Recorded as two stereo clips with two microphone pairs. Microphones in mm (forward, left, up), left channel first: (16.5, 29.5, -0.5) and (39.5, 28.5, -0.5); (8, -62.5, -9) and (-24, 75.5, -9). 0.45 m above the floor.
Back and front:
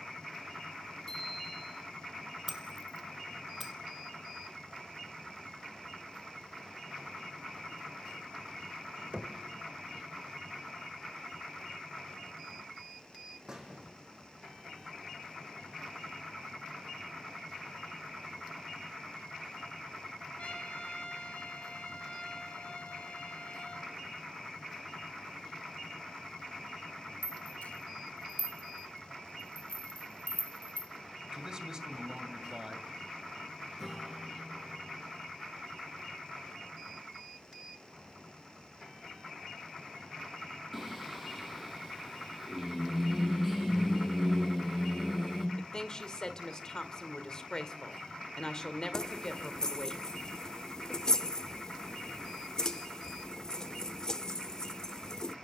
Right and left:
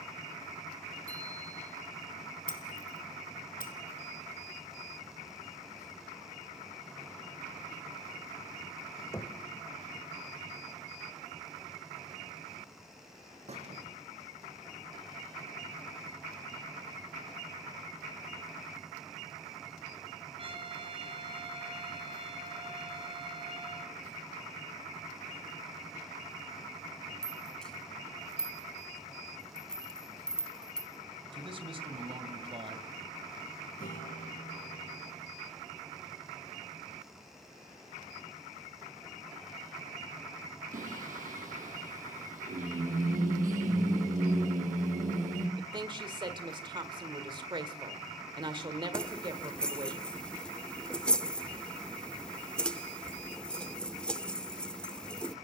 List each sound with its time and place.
1.1 s a bicycle bell: 115° left, 9 m
2.5 s breaking glass: 90° right, 2 m
9.1 s knocking: 15° right, 1.3 m
13.5 s a squeak: 65° left, 3.5 m
20.4 s a trumpet: 150° left, 3.5 m
27.2 s a rattle: 160° right, 1.5 m
31.3 s a man speaking: 55° left, 2.5 m
33.8 s a guitar: 80° right, 3.5 m
40.7 s singing: 85° left, 5.5 m
45.6 s a woman speaking: 140° left, 1.8 m
48.9 s keys jangling: 155° right, 0.7 m